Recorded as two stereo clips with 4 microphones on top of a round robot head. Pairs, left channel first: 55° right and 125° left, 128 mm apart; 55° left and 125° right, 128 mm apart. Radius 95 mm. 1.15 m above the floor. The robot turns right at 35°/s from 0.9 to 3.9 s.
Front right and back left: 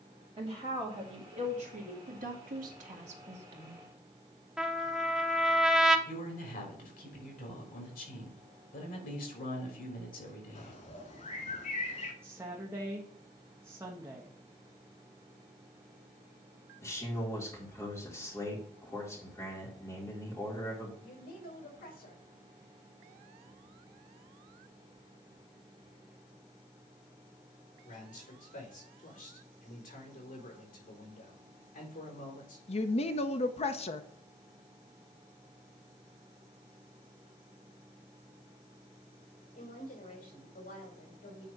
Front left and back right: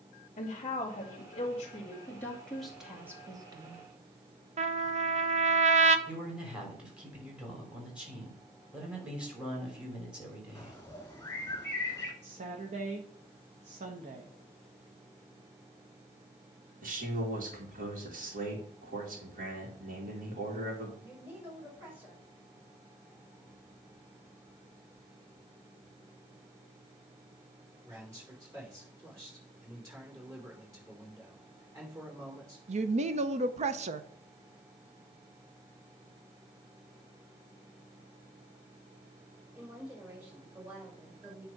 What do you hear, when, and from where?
0.4 s a woman speaking: 75° left, 2.5 m; by 2.0 s 110° left, 2.5 m
2.1 s a woman speaking: 125° left, 2.5 m; by 3.9 s 175° right, 2.5 m
4.6 s a trumpet: 145° right, 1.0 m
6.1 s a man speaking: 45° right, 3.5 m
10.6 s a bird: 20° right, 1.8 m
12.2 s a woman speaking: 160° right, 1.3 m
16.8 s a man speaking: 120° right, 2 m
21.0 s a woman speaking: 50° right, 4.5 m
27.9 s a man speaking: 60° right, 5 m
32.7 s a woman speaking: 95° right, 0.7 m
39.5 s a woman speaking: 55° right, 6 m